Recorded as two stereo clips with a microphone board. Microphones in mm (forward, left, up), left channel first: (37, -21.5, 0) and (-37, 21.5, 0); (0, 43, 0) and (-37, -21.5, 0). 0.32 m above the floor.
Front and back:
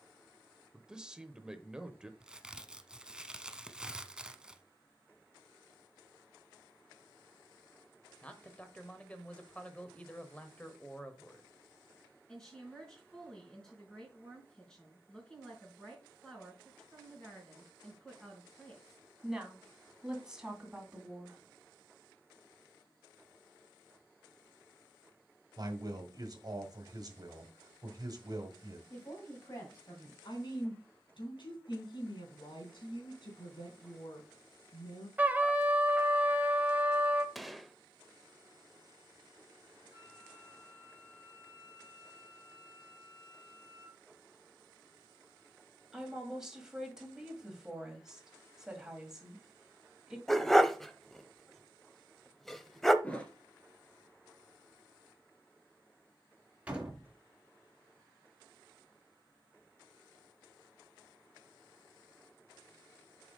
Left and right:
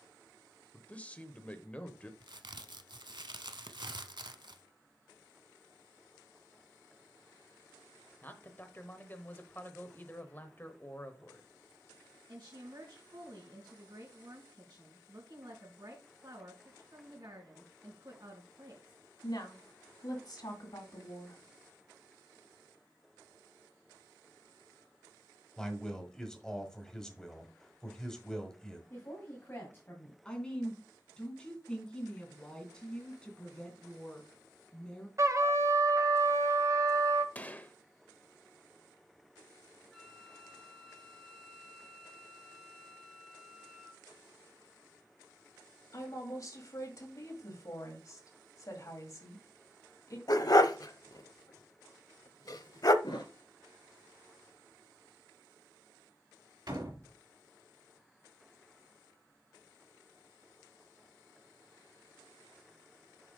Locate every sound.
0.7 s a man speaking: 90° left, 0.9 m
2.2 s a crack: 130° right, 0.6 m
8.2 s a man speaking: 30° left, 1.0 m
12.3 s a woman speaking: 110° right, 3 m
19.2 s a woman speaking: 70° left, 2 m
25.6 s a man speaking: 140° left, 1.5 m
28.9 s a woman speaking: 10° left, 2 m
30.2 s a woman speaking: 20° right, 3 m
35.2 s a trumpet: 150° right, 0.7 m
37.4 s a gunshot: 60° left, 0.5 m
39.9 s a flute: 30° right, 3.5 m
45.9 s a woman speaking: 70° left, 2 m
50.3 s a dog barking: 55° left, 0.7 m
53.0 s a thud: 45° left, 1.6 m
56.7 s a door slam: 135° right, 3 m